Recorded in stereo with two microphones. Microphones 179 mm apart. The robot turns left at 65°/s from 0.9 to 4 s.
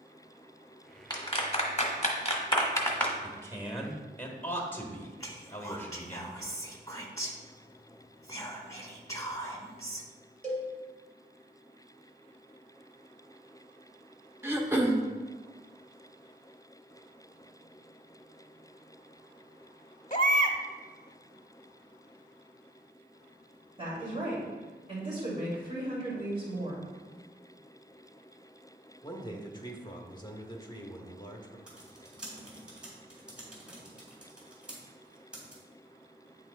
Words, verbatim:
Can and ought to be. Ellie, what should you know a secret? There are many times. That is right, and this would make three hundred leaves more. One day the tree frog was under the tree when the large one.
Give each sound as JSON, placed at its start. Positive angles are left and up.
{"t": 1.1, "sound": "a clap", "side_deg": 25, "distance_m": 1.1}
{"t": 3.2, "sound": "a man speaking", "side_deg": -30, "distance_m": 1.1}
{"t": 5.2, "sound": "whispering", "side_deg": 20, "distance_m": 1.5}
{"t": 10.4, "sound": "a cowbell", "side_deg": -40, "distance_m": 1.7}
{"t": 14.4, "sound": "throat clearing", "side_deg": -10, "distance_m": 0.7}
{"t": 20.1, "sound": "a baby crying", "side_deg": 40, "distance_m": 0.7}
{"t": 23.8, "sound": "a woman speaking", "side_deg": -30, "distance_m": 2.0}
{"t": 29.0, "sound": "a man speaking", "side_deg": 25, "distance_m": 0.8}
{"t": 31.7, "sound": "typing on a keyboard", "side_deg": -5, "distance_m": 2.0}